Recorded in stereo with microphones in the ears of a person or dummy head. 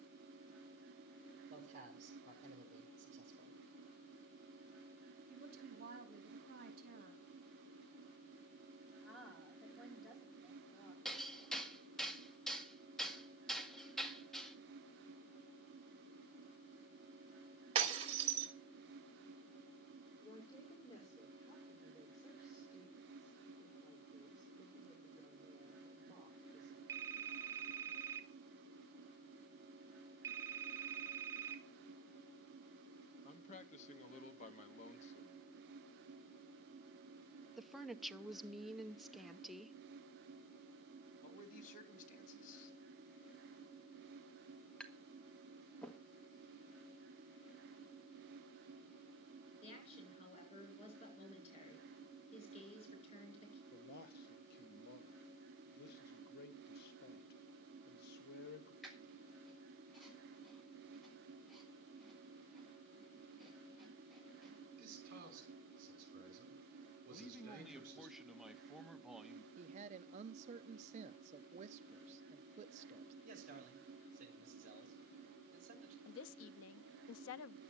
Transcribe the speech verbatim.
Both halves are eminently successful. He looked at me wildly with a cry of terror. Ah, but one doesn't thank God. When David Nestor, how can you make such statements like this, looking at the young man and mock his I'm practicing a little by my lonesome. The furniture was mean and scanty. What were these circumstances? The action, however, was but momentary. His gaze returned to the lasted King Mother. This is a great despite. I swear it. This task, says Fraser, was leaving only a portion of my former volume. He had an uncertain sense of whispers and footsteps. Yes, darling, said Missus Ellis. And suddenly, this evening, instead of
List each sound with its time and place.
1.5 s a man speaking: 40° right (ahead or behind), 5.5 m
5.3 s a woman speaking: 55° right (ahead or behind), 2.5 m
9.0 s a woman speaking: centre (ahead or behind), 5 m
11.1 s hammering: 5° left (ahead or behind), 1.6 m
17.8 s breaking glass: 30° right (ahead or behind), 3.5 m
20.2 s a woman speaking: 25° left (ahead or behind), 5.5 m
26.9 s a phone ringing: 15° right (ahead or behind), 0.9 m
33.2 s a man speaking: 45° left (ahead or behind), 1.0 m
37.6 s a woman speaking: 5° left (ahead or behind), 0.8 m
41.2 s a man speaking: 50° left (ahead or behind), 2.5 m
44.8 s tapping: 10° left (ahead or behind), 1.7 m
49.6 s a woman speaking: 40° left (ahead or behind), 8 m
53.7 s a man speaking: 65° left (ahead or behind), 1.4 m
58.8 s a squeak: 5° left (ahead or behind), 6.5 m
64.8 s a man speaking: 50° right (ahead or behind), 5.5 m
67.1 s a man speaking: 5° right (ahead or behind), 0.7 m
69.6 s a woman speaking: 40° right (ahead or behind), 0.6 m
73.2 s a man speaking: 45° right (ahead or behind), 3 m
76.0 s a woman speaking: 75° left (ahead or behind), 0.6 m